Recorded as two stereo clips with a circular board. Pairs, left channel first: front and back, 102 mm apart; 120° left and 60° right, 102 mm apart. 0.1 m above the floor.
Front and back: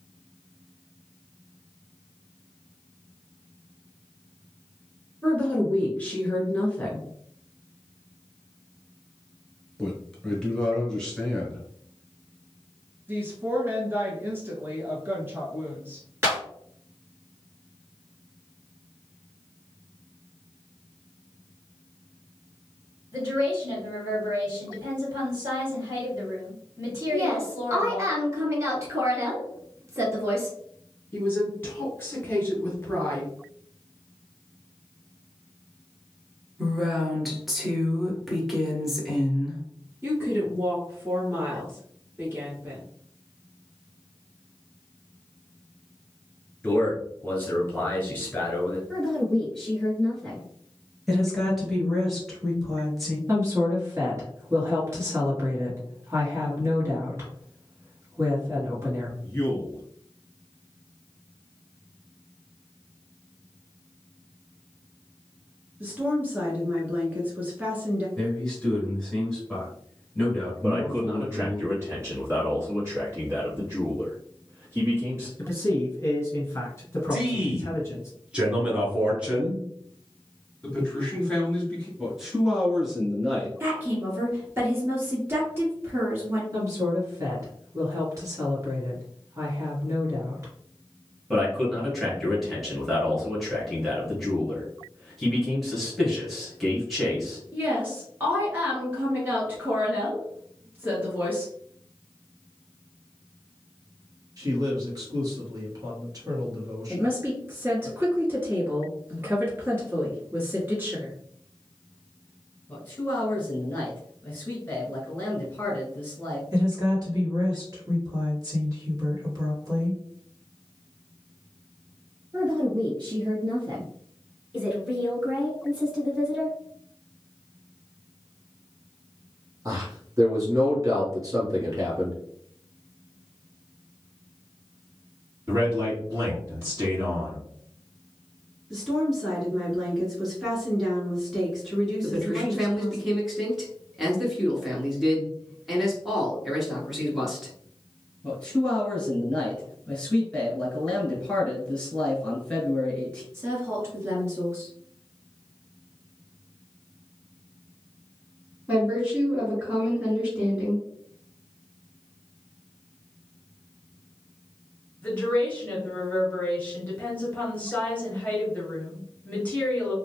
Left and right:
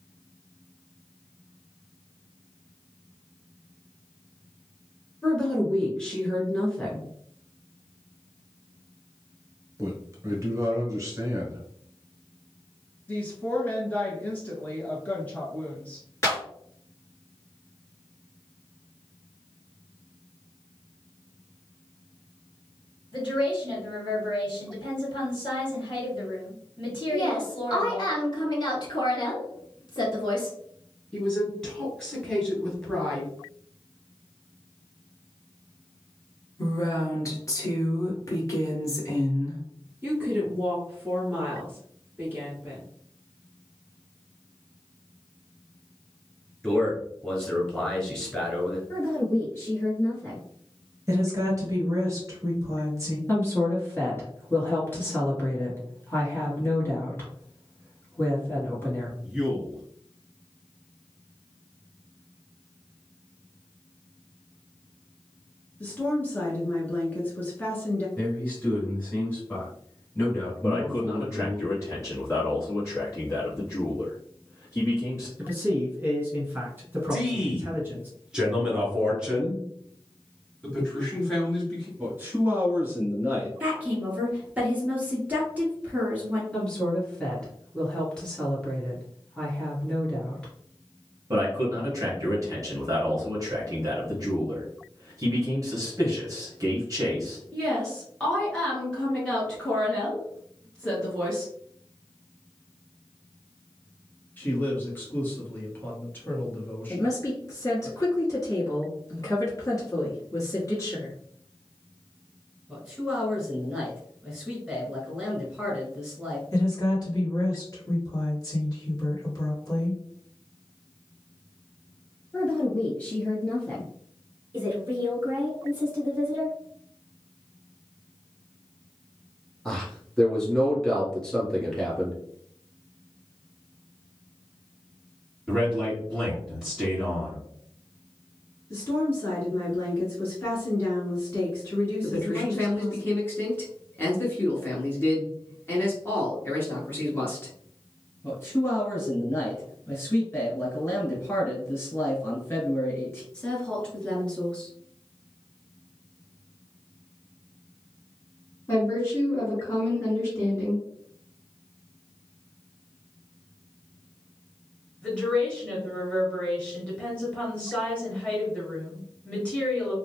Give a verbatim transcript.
For about a week, she heard nothing. But I do not understand. These four men died instantly of gunshot wounds. The duration of the reverberation depends upon the size and height of the room. Material yes, I am coming out, Coronel, said the voice. He was intoxicated with pride. Round two begins in... You couldn't walk four miles, began Ben. Sure, was the reply as he spat over it. For about a week, she heard nothing. It has got to be risked, replied Z. Some sort of fete will help to celebrate it, I have no doubt, with an open air. Yule. The storm side of my blankets was fastened down. There he stood in the same spot, no doubt. But I could not attract your attention without also attracting that of the jeweler. He became... To perceive is, in fact, the property of intelligence. Gentlemen of fortune. The patrician families became, what, two hours in the night. That came over, but his most seductive purrs went... Some sort of fete will help to celebrate it, I have no doubt. But I could not attract your attention without also attracting that of the jeweler. He became suspicious, gave chase. Yes, I am coming out, Coronel, said the voice. She lives exclusively upon maternal devotion. It must be sent quickly to table and covered plentifully with sifted sugar. About two hours in the night, my sweet babe, like a lamb departed this life. It has got to be risked, replied Saint Hubert abruptly. For about a week, she heard nothing. Is it real, Gray? Insisted the visitor. Ah, there was no doubt that something had happened. The red light blinked and stayed on. The storm side of my blankets was fastened down with stakes to reduce... The patrician families became extinct, as the feudal families did, and as all aristocracies must. About two hours in the night, my sweet babe, like a lamb, departed this life on February eighteenth. Serve hot with lemon sauce. By virtue of a common understanding. The duration of the reverberation depends upon the size and height of the room, material of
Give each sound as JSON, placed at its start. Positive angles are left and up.
{"t": 5.2, "sound": "a woman speaking", "azimuth_deg": 45, "distance_m": 1.1}
{"t": 9.8, "sound": "a man speaking", "azimuth_deg": -80, "distance_m": 1.3}
{"t": 13.1, "sound": "a woman speaking", "azimuth_deg": 165, "distance_m": 1.1}
{"t": 16.2, "sound": "a clap", "azimuth_deg": 145, "distance_m": 1.6}
{"t": 23.1, "sound": "a woman speaking", "azimuth_deg": 140, "distance_m": 1.8}
{"t": 27.1, "sound": "a woman speaking", "azimuth_deg": 135, "distance_m": 1.6}
{"t": 31.1, "sound": "a woman speaking", "azimuth_deg": 45, "distance_m": 1.5}
{"t": 36.6, "sound": "a woman speaking", "azimuth_deg": 90, "distance_m": 1.3}
{"t": 40.0, "sound": "a woman speaking", "azimuth_deg": -125, "distance_m": 1.9}
{"t": 46.6, "sound": "a man speaking", "azimuth_deg": 45, "distance_m": 1.3}
{"t": 48.9, "sound": "a woman speaking", "azimuth_deg": 80, "distance_m": 1.9}
{"t": 51.1, "sound": "a woman speaking", "azimuth_deg": -90, "distance_m": 1.5}
{"t": 53.3, "sound": "a woman speaking", "azimuth_deg": 160, "distance_m": 1.5}
{"t": 59.2, "sound": "a man speaking", "azimuth_deg": 15, "distance_m": 1.4}
{"t": 65.8, "sound": "a woman speaking", "azimuth_deg": 150, "distance_m": 1.1}
{"t": 68.2, "sound": "a man speaking", "azimuth_deg": 70, "distance_m": 1.8}
{"t": 70.6, "sound": "a man speaking", "azimuth_deg": 150, "distance_m": 1.4}
{"t": 75.4, "sound": "a man speaking", "azimuth_deg": -15, "distance_m": 1.3}
{"t": 77.1, "sound": "a man speaking", "azimuth_deg": -125, "distance_m": 1.1}
{"t": 80.6, "sound": "a man speaking", "azimuth_deg": 50, "distance_m": 1.8}
{"t": 82.0, "sound": "a man speaking", "azimuth_deg": -100, "distance_m": 1.5}
{"t": 83.6, "sound": "a woman speaking", "azimuth_deg": -125, "distance_m": 1.8}
{"t": 86.5, "sound": "a woman speaking", "azimuth_deg": -165, "distance_m": 1.7}
{"t": 91.3, "sound": "a man speaking", "azimuth_deg": -90, "distance_m": 1.8}
{"t": 97.5, "sound": "a woman speaking", "azimuth_deg": 180, "distance_m": 1.3}
{"t": 104.4, "sound": "a man speaking", "azimuth_deg": 180, "distance_m": 1.4}
{"t": 106.9, "sound": "a woman speaking", "azimuth_deg": 130, "distance_m": 1.5}
{"t": 112.7, "sound": "a man speaking", "azimuth_deg": 15, "distance_m": 1.1}
{"t": 116.5, "sound": "a woman speaking", "azimuth_deg": 150, "distance_m": 1.8}
{"t": 122.3, "sound": "a woman speaking", "azimuth_deg": -165, "distance_m": 1.9}
{"t": 124.5, "sound": "a woman speaking", "azimuth_deg": -105, "distance_m": 1.3}
{"t": 129.7, "sound": "a man speaking", "azimuth_deg": -160, "distance_m": 1.5}
{"t": 135.5, "sound": "a man speaking", "azimuth_deg": -140, "distance_m": 1.9}
{"t": 138.7, "sound": "a woman speaking", "azimuth_deg": 95, "distance_m": 1.2}
{"t": 142.0, "sound": "a man speaking", "azimuth_deg": 90, "distance_m": 1.2}
{"t": 148.2, "sound": "a man speaking", "azimuth_deg": 70, "distance_m": 1.6}
{"t": 153.3, "sound": "a woman speaking", "azimuth_deg": -170, "distance_m": 1.4}
{"t": 158.7, "sound": "a woman speaking", "azimuth_deg": 120, "distance_m": 1.8}
{"t": 165.0, "sound": "a woman speaking", "azimuth_deg": 55, "distance_m": 1.4}